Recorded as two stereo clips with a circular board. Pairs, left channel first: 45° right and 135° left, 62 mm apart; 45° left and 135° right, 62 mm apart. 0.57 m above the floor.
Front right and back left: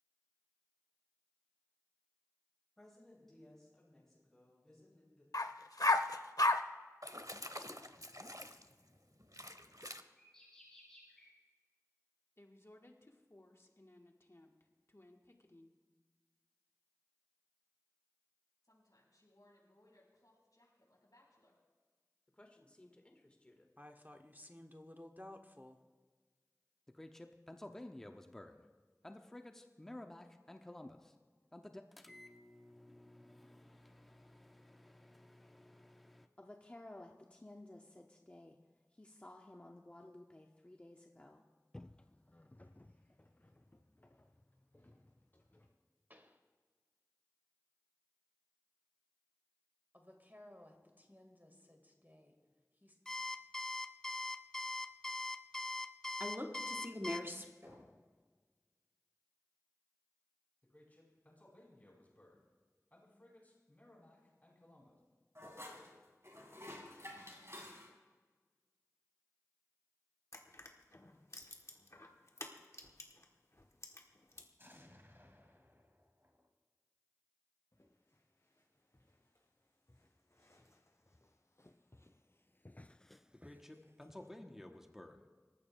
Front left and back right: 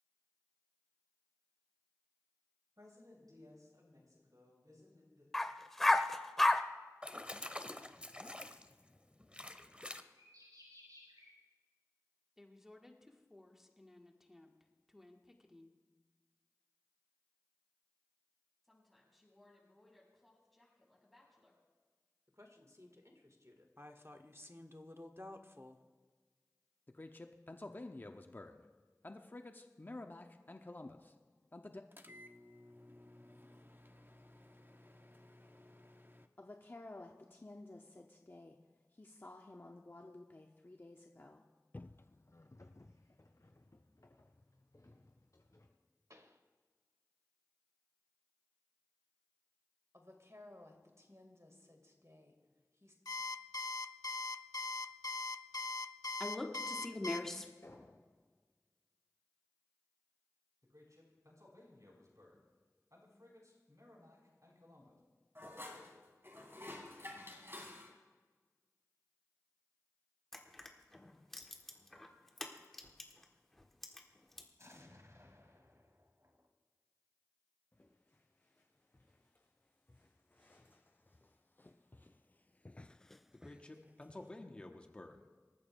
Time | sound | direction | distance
2.8 | a woman speaking | 130° right | 3.5 m
5.3 | a dog barking | 40° right | 0.7 m
7.0 | a splash | 155° left | 0.7 m
10.2 | a bird | 130° right | 8.5 m
12.4 | a woman speaking | 55° right | 1.6 m
18.6 | a woman speaking | 40° right | 4 m
22.3 | a woman speaking | 115° right | 2 m
23.8 | a woman speaking | 175° right | 1.2 m
26.9 | a man speaking | 35° left | 0.8 m
31.9 | a microwave | 135° right | 0.7 m
36.4 | a woman speaking | 15° left | 0.9 m
41.7 | footsteps | 25° left | 0.6 m
46.1 | a pop | 170° right | 1.2 m
49.9 | a woman speaking | 170° right | 2.5 m
53.0 | an alarm clock | 35° left | 0.7 m
56.2 | a woman speaking | 125° left | 1.4 m
57.6 | knocking | 85° left | 7.5 m
60.6 | a man speaking | 110° right | 5 m
65.3 | dishes clattering | 175° left | 2.5 m
70.3 | crushing | 40° right | 1.5 m
74.6 | an explosion | 175° right | 1.7 m
77.7 | footsteps | 10° right | 5 m
83.3 | a man speaking | 70° left | 1.2 m